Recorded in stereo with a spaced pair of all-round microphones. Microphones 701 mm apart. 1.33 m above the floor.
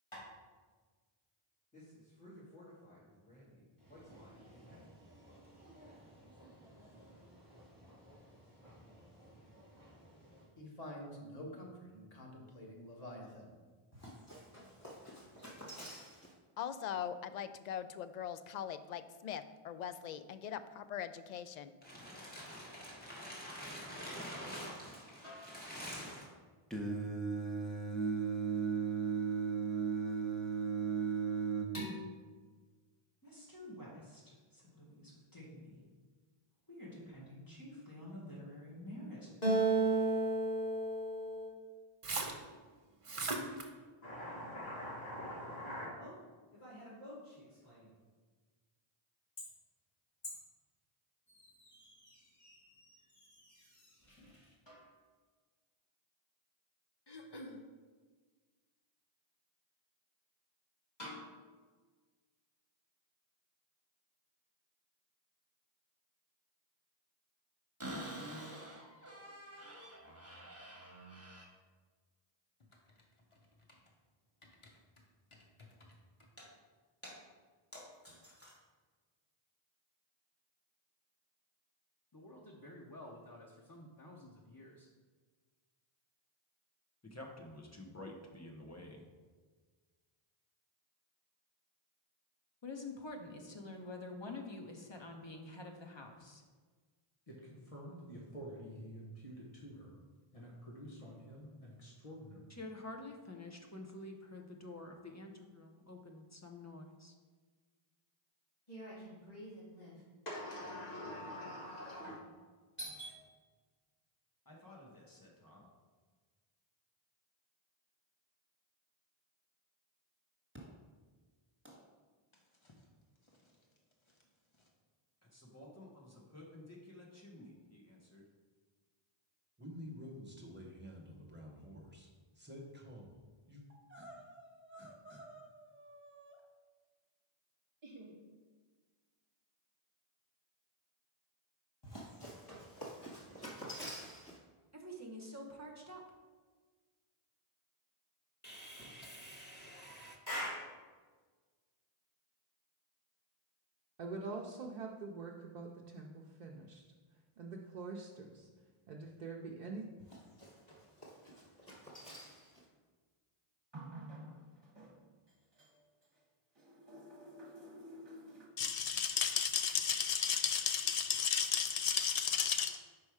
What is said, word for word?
This is further fortified with brandy. What's life in heaven? He finds no comfort in contemplating Leviathan. Also, I'd like to go to a girls' college like Smith or Wesley and get a proper education. Mister West, said Louise with dignity, we are depending chiefly on the literary merit. She exclaimed. The world did very well without us for some thousands of years. The captain was too bright to be in the way. What is important is to learn whether one of you is set on being head of the house. It confirmed the authority he imputed to her, and it produced on him an extraordinary... She had hardly finished when Philippe heard the door of the anteroom open with some noise. Here I can breathe and live. I thought of this, said Tom. It's the bottom of the perpendicular chimney, he answered. Whitney rose to lay hand on the brown horse, said calmly, you... Everything is so parched up. I would also have the work about the temple finished, and the cloisters, and if there be any...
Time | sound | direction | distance
0.1 | tapping | 50° left (ahead or behind) | 3 m
1.7 | a man speaking | 10° left (ahead or behind) | 1.9 m
3.8 | footsteps | 30° right (ahead or behind) | 1.5 m
10.6 | a man speaking | 60° left (ahead or behind) | 1.3 m
13.9 | running footsteps | 20° left (ahead or behind) | 2.5 m
16.6 | a woman speaking | 75° left (ahead or behind) | 0.5 m
21.8 | crumpling | 15° left (ahead or behind) | 1.6 m
25.2 | a snare drum | 20° left (ahead or behind) | 2.5 m
26.7 | singing | centre (ahead or behind) | 0.7 m
31.8 | dishes clattering | 70° left (ahead or behind) | 2.0 m
33.2 | a woman speaking | 30° left (ahead or behind) | 2 m
39.4 | a guitar | 70° left (ahead or behind) | 1.4 m
42.0 | a splash | 50° right (ahead or behind) | 0.7 m
44.0 | chopping | 65° left (ahead or behind) | 3 m
46.0 | a man speaking | 70° left (ahead or behind) | 2.5 m
49.4 | hammering | 70° left (ahead or behind) | 1.2 m
51.3 | a squeak | 25° left (ahead or behind) | 1.9 m
54.7 | a snare drum | 35° left (ahead or behind) | 1.7 m
57.1 | throat clearing | 40° left (ahead or behind) | 0.6 m
61.0 | a snare drum | 80° left | 2.5 m
67.8 | a cupboard door | 20° right (ahead or behind) | 1.0 m
72.6 | typing on a keyboard | 45° left (ahead or behind) | 0.9 m
76.4 | breaking glass | 20° left (ahead or behind) | 1.6 m
82.1 | a man speaking | 30° left (ahead or behind) | 0.6 m
87.0 | a man speaking | 25° left (ahead or behind) | 0.9 m
92.6 | a woman speaking | 40° left (ahead or behind) | 0.7 m
97.3 | a man speaking | 55° left (ahead or behind) | 1.2 m
102.5 | a woman speaking | 25° left (ahead or behind) | 0.7 m
108.7 | a woman speaking | 55° left (ahead or behind) | 2.5 m
110.3 | a sliding door | 75° left (ahead or behind) | 1.2 m
112.8 | a doorbell | 15° left (ahead or behind) | 2.5 m
114.5 | a man speaking | 30° left (ahead or behind) | 1.2 m
120.5 | an explosion | 15° right (ahead or behind) | 1.2 m
122.3 | a drawer | 45° left (ahead or behind) | 0.9 m
125.2 | a man speaking | 20° left (ahead or behind) | 1.3 m
129.6 | a man speaking | 15° right (ahead or behind) | 1.1 m
133.7 | crying | 15° right (ahead or behind) | 0.8 m
137.8 | laughter | 45° right (ahead or behind) | 0.7 m
141.8 | running footsteps | 35° left (ahead or behind) | 1.8 m
144.7 | a woman speaking | 25° right (ahead or behind) | 1.0 m
148.4 | sawing | 15° left (ahead or behind) | 0.8 m
150.3 | a clap | 35° left (ahead or behind) | 3 m
154.0 | a woman speaking | 85° right | 0.7 m
160.0 | running footsteps | 50° left (ahead or behind) | 2 m
163.7 | a running tap | 35° right (ahead or behind) | 1.1 m
168.6 | a rattle | 65° left (ahead or behind) | 0.5 m